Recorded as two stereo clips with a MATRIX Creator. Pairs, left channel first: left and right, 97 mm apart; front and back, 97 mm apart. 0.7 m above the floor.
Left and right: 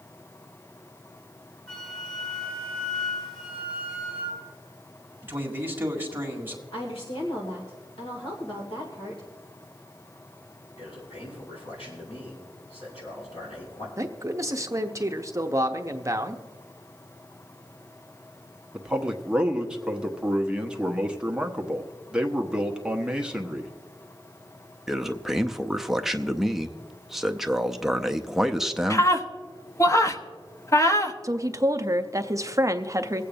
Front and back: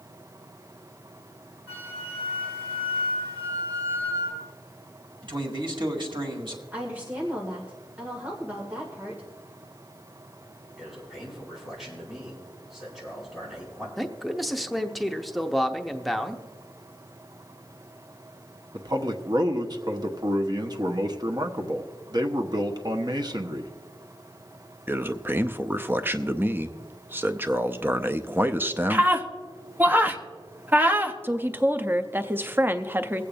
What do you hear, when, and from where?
1.7 s a flute: 70° left, 4.5 m
5.2 s a man speaking: 155° right, 1.8 m
6.7 s a woman speaking: 110° left, 2.0 m
10.8 s a man speaking: 95° left, 5 m
14.0 s a man speaking: 90° right, 0.7 m
18.7 s a man speaking: 165° right, 1.0 m
24.9 s a man speaking: 170° right, 0.5 m
28.9 s a scream: 120° left, 0.8 m
31.2 s a woman speaking: 125° right, 0.6 m